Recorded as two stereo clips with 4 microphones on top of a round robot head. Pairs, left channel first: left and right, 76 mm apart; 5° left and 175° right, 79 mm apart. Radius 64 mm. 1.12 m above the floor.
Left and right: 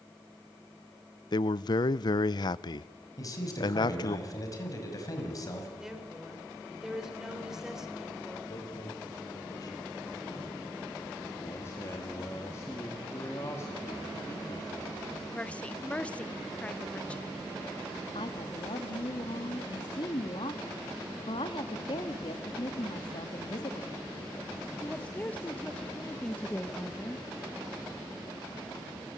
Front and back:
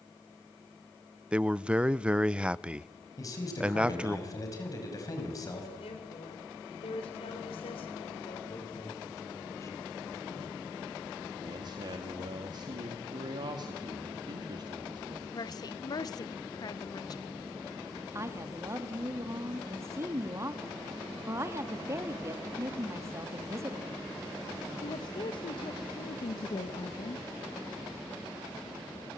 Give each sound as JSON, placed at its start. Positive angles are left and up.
{"t": 1.3, "sound": "a man speaking", "azimuth_deg": 105, "distance_m": 0.5}
{"t": 3.2, "sound": "a man speaking", "azimuth_deg": 50, "distance_m": 6.0}
{"t": 5.8, "sound": "a woman speaking", "azimuth_deg": -5, "distance_m": 3.5}
{"t": 8.5, "sound": "a man speaking", "azimuth_deg": 55, "distance_m": 4.5}
{"t": 11.4, "sound": "a man speaking", "azimuth_deg": 155, "distance_m": 1.9}
{"t": 15.3, "sound": "a woman speaking", "azimuth_deg": 20, "distance_m": 1.0}
{"t": 18.1, "sound": "a woman speaking", "azimuth_deg": 125, "distance_m": 1.9}
{"t": 24.8, "sound": "a woman speaking", "azimuth_deg": 20, "distance_m": 1.4}